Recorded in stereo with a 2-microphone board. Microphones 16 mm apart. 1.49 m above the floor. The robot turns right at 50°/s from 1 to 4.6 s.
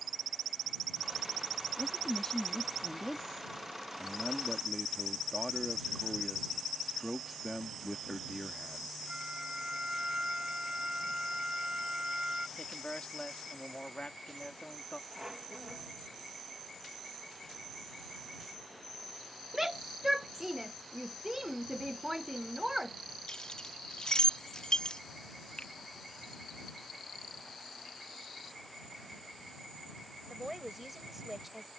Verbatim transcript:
Was the missionary exploded? A Mandatleto, daughter of Coius, strokes them with her dear hands. Second verse, less no more rap kinerto to. Mister Penis, you seem to be pointing north. The boy was using the switch as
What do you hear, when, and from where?
1.8 s a woman speaking: 125° left; by 3.2 s 160° right
4.0 s a man speaking: 160° left; by 9.0 s 170° right
9.1 s a flute: 75° right (ahead or behind)
12.6 s a man speaking: 70° left (ahead or behind)
15.1 s a squeak: 30° right (ahead or behind)
19.5 s a shout: 15° right (ahead or behind)
23.3 s keys jangling: 55° left (ahead or behind)
25.6 s a finger snap: 85° left
30.3 s a woman speaking: 10° right (ahead or behind)